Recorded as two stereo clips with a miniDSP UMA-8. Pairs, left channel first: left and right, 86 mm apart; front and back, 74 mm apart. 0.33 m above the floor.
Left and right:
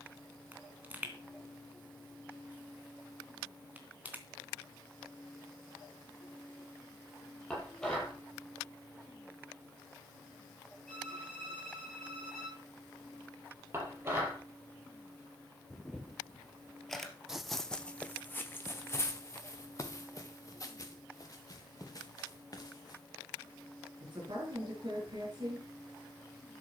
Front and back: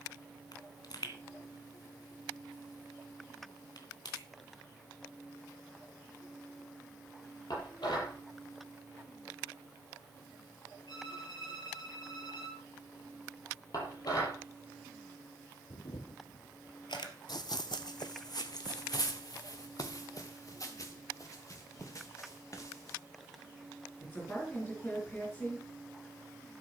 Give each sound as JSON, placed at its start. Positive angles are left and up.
{"t": 0.5, "sound": "a pop", "azimuth_deg": -20, "distance_m": 3.0}
{"t": 7.5, "sound": "dishes clattering", "azimuth_deg": 10, "distance_m": 7.0}
{"t": 10.9, "sound": "a violin", "azimuth_deg": 5, "distance_m": 8.0}
{"t": 13.7, "sound": "dishes clattering", "azimuth_deg": -30, "distance_m": 6.0}
{"t": 15.7, "sound": "a camera shutter", "azimuth_deg": 0, "distance_m": 2.5}
{"t": 17.3, "sound": "running footsteps", "azimuth_deg": -5, "distance_m": 0.7}
{"t": 24.0, "sound": "a woman speaking", "azimuth_deg": -65, "distance_m": 4.0}